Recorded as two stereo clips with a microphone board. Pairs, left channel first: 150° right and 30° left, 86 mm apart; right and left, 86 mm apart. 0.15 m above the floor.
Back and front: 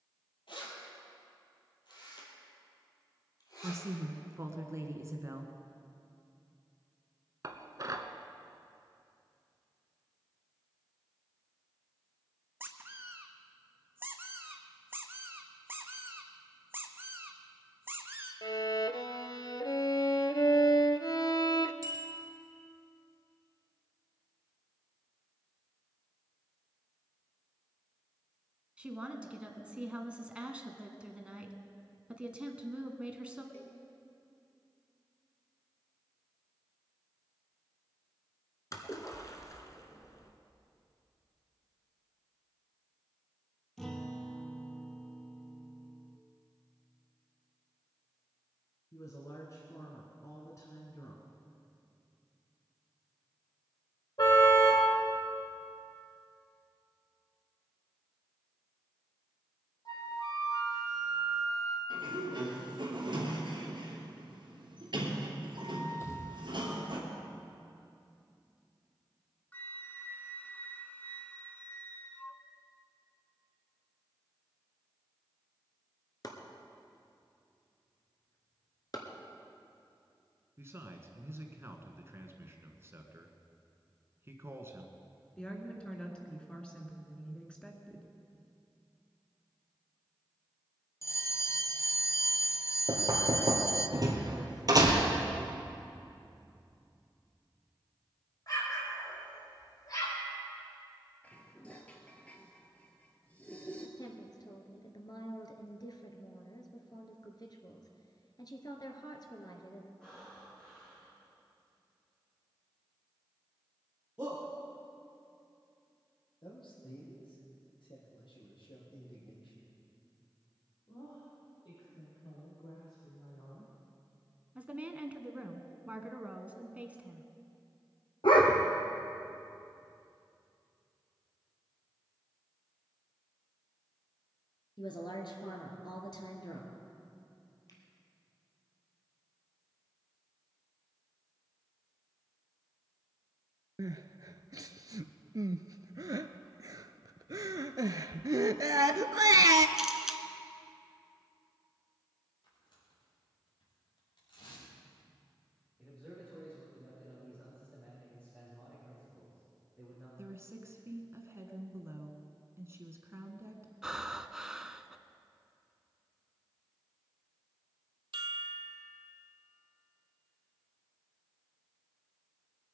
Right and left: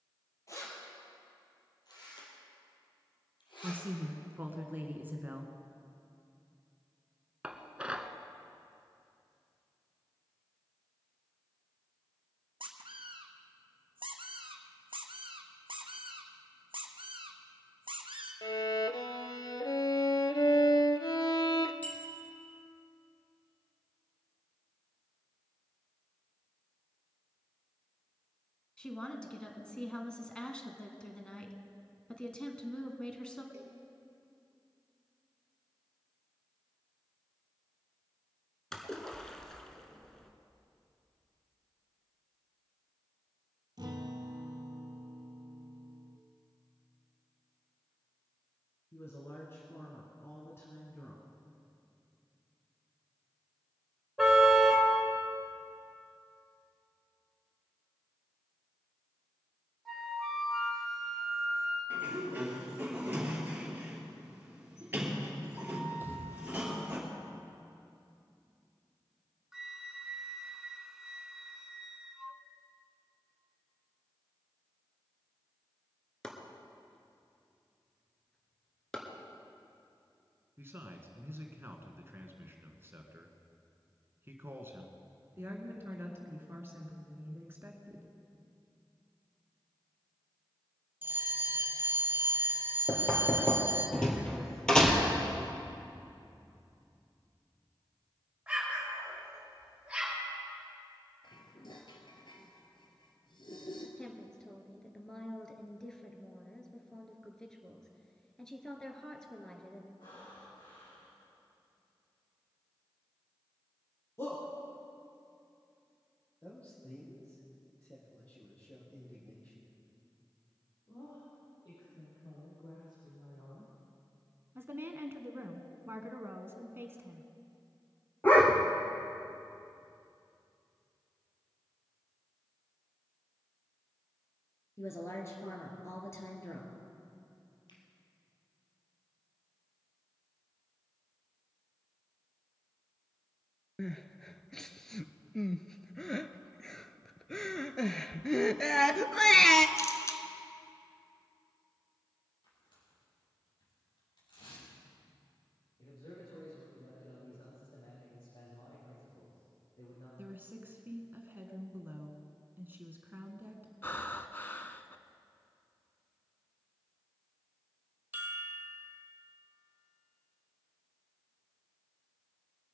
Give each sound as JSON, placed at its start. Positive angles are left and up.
{"t": 0.5, "sound": "keys jangling", "azimuth_deg": -140, "distance_m": 3.0}
{"t": 3.6, "sound": "a woman speaking", "azimuth_deg": 40, "distance_m": 1.5}
{"t": 7.4, "sound": "dishes clattering", "azimuth_deg": 20, "distance_m": 1.0}
{"t": 12.6, "sound": "a squeak", "azimuth_deg": 95, "distance_m": 1.2}
{"t": 18.4, "sound": "a violin", "azimuth_deg": -120, "distance_m": 0.6}
{"t": 21.8, "sound": "a bicycle bell", "azimuth_deg": -20, "distance_m": 3.5}
{"t": 28.8, "sound": "a woman speaking", "azimuth_deg": -25, "distance_m": 1.3}
{"t": 33.5, "sound": "a cowbell", "azimuth_deg": 150, "distance_m": 3.0}
{"t": 38.7, "sound": "a splash", "azimuth_deg": -170, "distance_m": 1.6}
{"t": 43.8, "sound": "a guitar", "azimuth_deg": 125, "distance_m": 1.4}
{"t": 48.9, "sound": "a woman speaking", "azimuth_deg": -130, "distance_m": 2.0}
{"t": 54.2, "sound": "a car horn", "azimuth_deg": 175, "distance_m": 6.0}
{"t": 59.9, "sound": "a flute", "azimuth_deg": -175, "distance_m": 2.5}
{"t": 61.9, "sound": "a sliding door", "azimuth_deg": 25, "distance_m": 3.0}
{"t": 66.0, "sound": "a pop", "azimuth_deg": 155, "distance_m": 1.3}
{"t": 69.5, "sound": "a flute", "azimuth_deg": 165, "distance_m": 0.7}
{"t": 76.2, "sound": "chopping", "azimuth_deg": -170, "distance_m": 1.9}
{"t": 80.6, "sound": "a man speaking", "azimuth_deg": 55, "distance_m": 1.5}
{"t": 85.4, "sound": "a woman speaking", "azimuth_deg": 140, "distance_m": 2.0}
{"t": 91.0, "sound": "a bell", "azimuth_deg": 155, "distance_m": 0.9}
{"t": 92.9, "sound": "knocking", "azimuth_deg": -10, "distance_m": 2.5}
{"t": 98.5, "sound": "an explosion", "azimuth_deg": 165, "distance_m": 4.5}
{"t": 101.2, "sound": "dishes clattering", "azimuth_deg": -80, "distance_m": 1.7}
{"t": 104.0, "sound": "a woman speaking", "azimuth_deg": -170, "distance_m": 1.9}
{"t": 110.0, "sound": "breathing", "azimuth_deg": -70, "distance_m": 6.0}
{"t": 114.2, "sound": "a shout", "azimuth_deg": -40, "distance_m": 3.5}
{"t": 116.4, "sound": "a man speaking", "azimuth_deg": -160, "distance_m": 5.0}
{"t": 120.9, "sound": "a woman speaking", "azimuth_deg": -125, "distance_m": 6.0}
{"t": 124.5, "sound": "a woman speaking", "azimuth_deg": 85, "distance_m": 1.1}
{"t": 128.2, "sound": "a dog barking", "azimuth_deg": -160, "distance_m": 2.5}
{"t": 134.8, "sound": "a woman speaking", "azimuth_deg": -140, "distance_m": 2.5}
{"t": 137.7, "sound": "a finger snap", "azimuth_deg": -110, "distance_m": 3.0}
{"t": 143.8, "sound": "crying", "azimuth_deg": -5, "distance_m": 0.6}
{"t": 149.8, "sound": "a camera shutter", "azimuth_deg": -50, "distance_m": 1.0}
{"t": 152.4, "sound": "tearing paper", "azimuth_deg": -120, "distance_m": 6.0}
{"t": 155.8, "sound": "a man speaking", "azimuth_deg": -75, "distance_m": 5.5}
{"t": 160.2, "sound": "a woman speaking", "azimuth_deg": 50, "distance_m": 1.5}
{"t": 163.8, "sound": "breathing", "azimuth_deg": -45, "distance_m": 0.6}
{"t": 168.1, "sound": "a chime", "azimuth_deg": 20, "distance_m": 0.9}